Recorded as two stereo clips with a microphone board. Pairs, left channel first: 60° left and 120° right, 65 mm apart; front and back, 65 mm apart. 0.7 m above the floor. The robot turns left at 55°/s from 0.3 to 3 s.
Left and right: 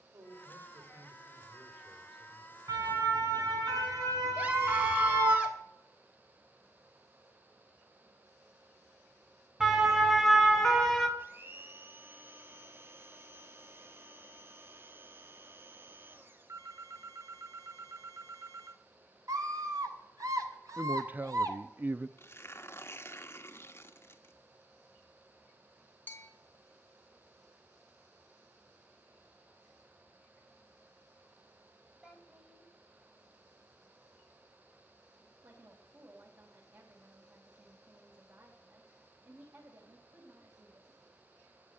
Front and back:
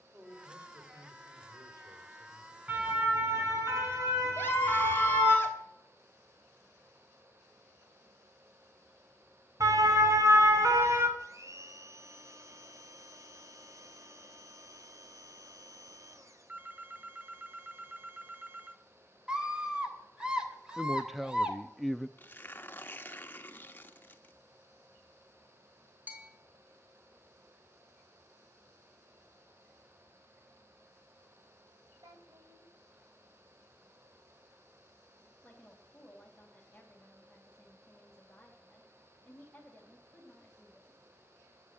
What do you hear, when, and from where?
0.1 s a man speaking: 105° right, 3.5 m; by 2.6 s 130° left, 3.5 m
2.7 s a siren: 115° right, 7 m; by 5.4 s 140° right, 5.5 m
4.4 s a scream: 60° right, 3.5 m
9.6 s a siren: 160° left, 2 m; by 11.1 s 140° left, 3 m
11.2 s a blender: 170° right, 1.3 m
16.5 s a phone ringing: 120° right, 1.1 m
19.3 s a scream: 105° right, 3 m
20.8 s a man speaking: 95° right, 0.6 m
22.2 s tearing paper: 40° left, 1.2 m
26.1 s a bell: 115° left, 3 m
32.0 s a child speaking: 160° left, 2.5 m
35.4 s a woman speaking: 75° right, 3.5 m